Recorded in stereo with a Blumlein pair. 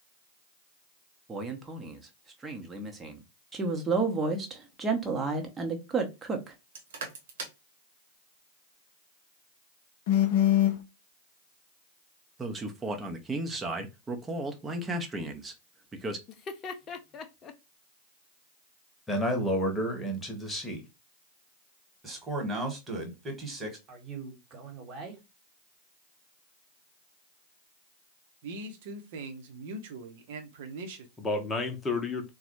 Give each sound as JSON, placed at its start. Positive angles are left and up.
{"t": 1.3, "sound": "a man speaking", "azimuth_deg": -15, "distance_m": 0.9}
{"t": 3.5, "sound": "a woman speaking", "azimuth_deg": -20, "distance_m": 0.9}
{"t": 6.8, "sound": "crushing", "azimuth_deg": -60, "distance_m": 1.0}
{"t": 10.1, "sound": "a phone buzzing", "azimuth_deg": 50, "distance_m": 0.6}
{"t": 12.4, "sound": "a man speaking", "azimuth_deg": -15, "distance_m": 0.8}
{"t": 16.3, "sound": "laughter", "azimuth_deg": 25, "distance_m": 0.7}
{"t": 19.1, "sound": "a man speaking", "azimuth_deg": 10, "distance_m": 1.2}
{"t": 22.0, "sound": "a man speaking", "azimuth_deg": -15, "distance_m": 1.5}
{"t": 23.9, "sound": "a man speaking", "azimuth_deg": -25, "distance_m": 1.4}
{"t": 28.4, "sound": "a man speaking", "azimuth_deg": -50, "distance_m": 0.8}
{"t": 31.2, "sound": "a man speaking", "azimuth_deg": 15, "distance_m": 0.9}